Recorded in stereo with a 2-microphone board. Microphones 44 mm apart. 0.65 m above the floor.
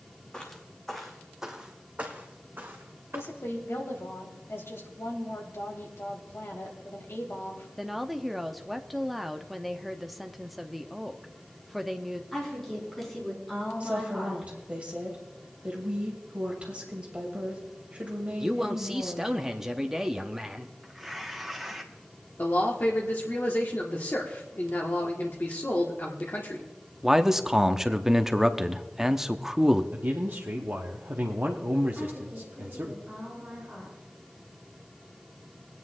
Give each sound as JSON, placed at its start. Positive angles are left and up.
{"t": 0.3, "sound": "footsteps", "side_deg": 20, "distance_m": 2.0}
{"t": 3.1, "sound": "a woman speaking", "side_deg": 80, "distance_m": 3.0}
{"t": 7.8, "sound": "a woman speaking", "side_deg": 0, "distance_m": 0.8}
{"t": 12.3, "sound": "a woman speaking", "side_deg": 5, "distance_m": 5.0}
{"t": 13.8, "sound": "a woman speaking", "side_deg": -25, "distance_m": 3.0}
{"t": 18.4, "sound": "a man speaking", "side_deg": -10, "distance_m": 0.7}
{"t": 20.8, "sound": "tearing paper", "side_deg": -5, "distance_m": 1.3}
{"t": 22.4, "sound": "a man speaking", "side_deg": 55, "distance_m": 1.5}
{"t": 27.0, "sound": "a man speaking", "side_deg": -10, "distance_m": 0.7}
{"t": 29.9, "sound": "a man speaking", "side_deg": -45, "distance_m": 1.1}
{"t": 31.9, "sound": "a woman speaking", "side_deg": 0, "distance_m": 5.5}